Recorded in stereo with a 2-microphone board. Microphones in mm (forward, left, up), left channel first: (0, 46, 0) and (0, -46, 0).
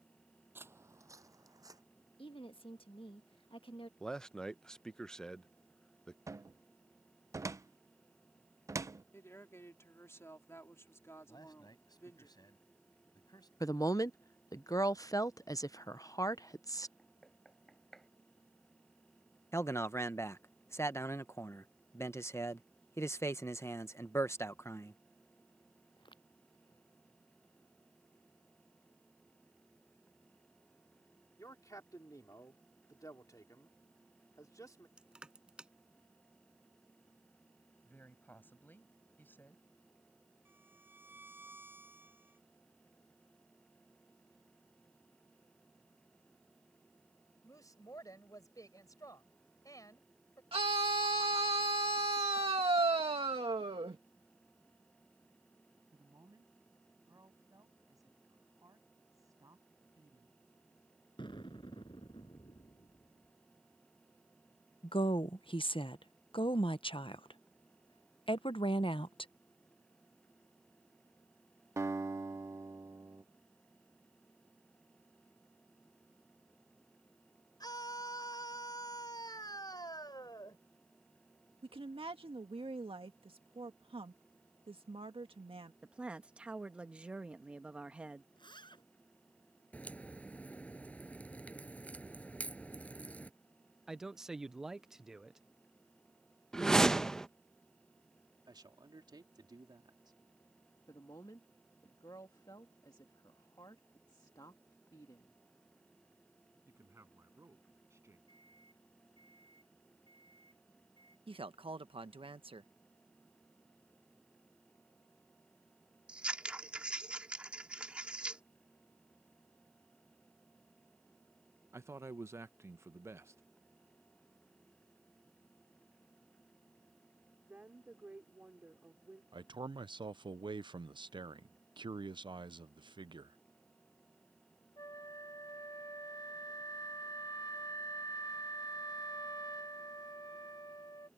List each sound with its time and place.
0.6 s footsteps: 25° right (ahead or behind); by 1.8 s 40° right (ahead or behind)
2.2 s a woman speaking: 70° left (ahead or behind)
4.0 s a man speaking: 5° left (ahead or behind)
6.3 s a cupboard door: 35° right (ahead or behind)
9.1 s a woman speaking: 30° left (ahead or behind)
11.3 s a man speaking: 45° left (ahead or behind)
13.6 s a woman speaking: 40° left (ahead or behind)
17.0 s knocking: 5° left (ahead or behind)
19.5 s a man speaking: 30° left (ahead or behind)
26.0 s footsteps: 55° left (ahead or behind)
31.4 s a man speaking: 40° left (ahead or behind)
35.0 s crushing: 10° right (ahead or behind)
37.8 s a woman speaking: 20° left (ahead or behind)
40.5 s a violin: 25° right (ahead or behind)
47.4 s a woman speaking: 40° left (ahead or behind)
50.5 s a scream: 85° right
55.9 s a woman speaking: 40° right (ahead or behind)
61.2 s an explosion: 60° left (ahead or behind)
64.8 s a woman speaking: 70° left (ahead or behind)
71.8 s a guitar: 30° right (ahead or behind)
77.6 s a scream: 45° left (ahead or behind)
81.6 s a woman speaking: 80° right
85.8 s a woman speaking: 15° right (ahead or behind)
88.3 s a zipper: 60° left (ahead or behind)
89.7 s a crack: 15° left (ahead or behind)
93.9 s a man speaking: 5° right (ahead or behind)
96.5 s a whoosh: 5° left (ahead or behind)
98.5 s a man speaking: 50° right (ahead or behind)
100.9 s a woman speaking: 45° left (ahead or behind)
106.7 s a man speaking: 30° right (ahead or behind)
108.3 s a microwave: 55° left (ahead or behind)
111.3 s a woman speaking: 75° right (ahead or behind)
116.1 s scissors: 10° right (ahead or behind)
121.7 s a man speaking: 30° right (ahead or behind)
127.4 s a woman speaking: 15° right (ahead or behind)
129.3 s a man speaking: 60° right (ahead or behind)
134.8 s a flute: 50° left (ahead or behind)